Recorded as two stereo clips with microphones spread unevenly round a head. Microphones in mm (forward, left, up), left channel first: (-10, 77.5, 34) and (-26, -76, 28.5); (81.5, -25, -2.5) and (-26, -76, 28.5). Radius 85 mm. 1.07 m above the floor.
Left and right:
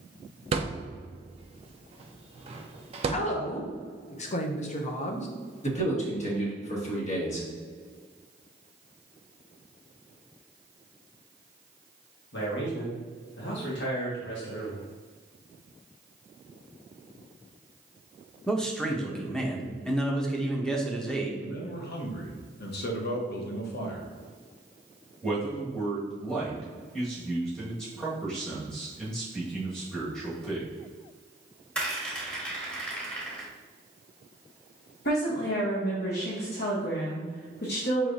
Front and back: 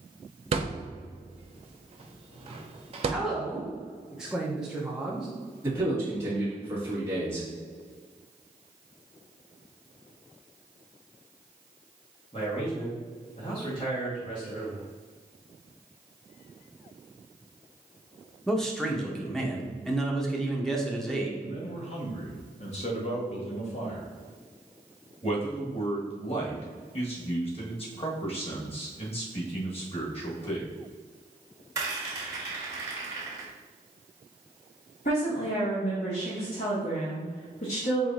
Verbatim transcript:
Hello, exclaimed Mister Hobbs. The pillage continued for three days. By arrangement, the house retired to rest early. Most strange-looking man, and none of us could even guess at his age. The men were hungry and set about building a fire. Whether the word light is used in its proper sense in speaking of spiritual things. Presently I remembered Schink's telegram, which still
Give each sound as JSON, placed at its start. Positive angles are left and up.
{"t": 0.5, "sound": "a thud", "azimuth_deg": -145, "distance_m": 0.6}
{"t": 3.1, "sound": "a woman speaking", "azimuth_deg": 105, "distance_m": 0.6}
{"t": 5.6, "sound": "a man speaking", "azimuth_deg": 125, "distance_m": 1.4}
{"t": 12.3, "sound": "a man speaking", "azimuth_deg": 80, "distance_m": 1.4}
{"t": 18.5, "sound": "a man speaking", "azimuth_deg": 0, "distance_m": 0.7}
{"t": 21.4, "sound": "a man speaking", "azimuth_deg": 60, "distance_m": 0.9}
{"t": 25.2, "sound": "a man speaking", "azimuth_deg": -5, "distance_m": 1.5}
{"t": 31.8, "sound": "a rattle", "azimuth_deg": 165, "distance_m": 1.1}
{"t": 35.0, "sound": "a woman speaking", "azimuth_deg": 60, "distance_m": 0.9}